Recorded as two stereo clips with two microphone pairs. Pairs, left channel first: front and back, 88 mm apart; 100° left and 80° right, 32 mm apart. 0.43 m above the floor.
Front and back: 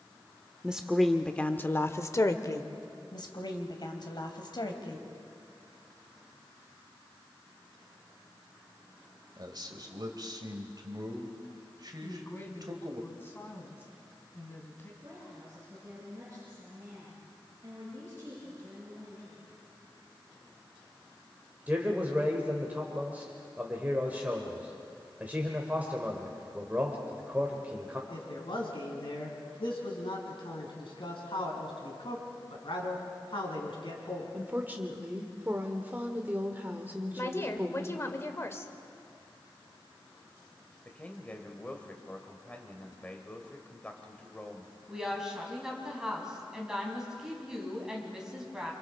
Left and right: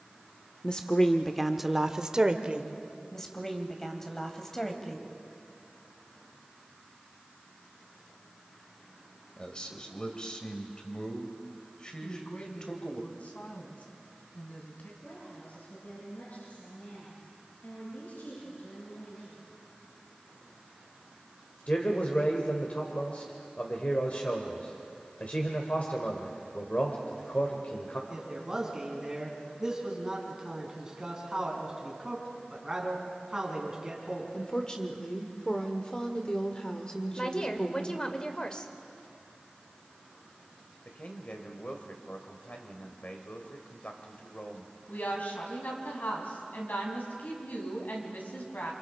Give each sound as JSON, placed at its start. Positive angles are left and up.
{"t": 0.6, "sound": "a woman speaking", "azimuth_deg": 115, "distance_m": 0.9}
{"t": 3.1, "sound": "a woman speaking", "azimuth_deg": 25, "distance_m": 2.0}
{"t": 9.4, "sound": "a man speaking", "azimuth_deg": 155, "distance_m": 2.0}
{"t": 12.0, "sound": "a woman speaking", "azimuth_deg": 65, "distance_m": 3.0}
{"t": 15.0, "sound": "a woman speaking", "azimuth_deg": 120, "distance_m": 9.5}
{"t": 21.7, "sound": "a man speaking", "azimuth_deg": 115, "distance_m": 1.8}
{"t": 28.1, "sound": "a man speaking", "azimuth_deg": -10, "distance_m": 4.0}
{"t": 34.3, "sound": "a woman speaking", "azimuth_deg": 135, "distance_m": 1.3}
{"t": 37.2, "sound": "a woman speaking", "azimuth_deg": 50, "distance_m": 1.4}
{"t": 40.9, "sound": "a man speaking", "azimuth_deg": 75, "distance_m": 2.0}
{"t": 44.9, "sound": "a woman speaking", "azimuth_deg": 100, "distance_m": 3.5}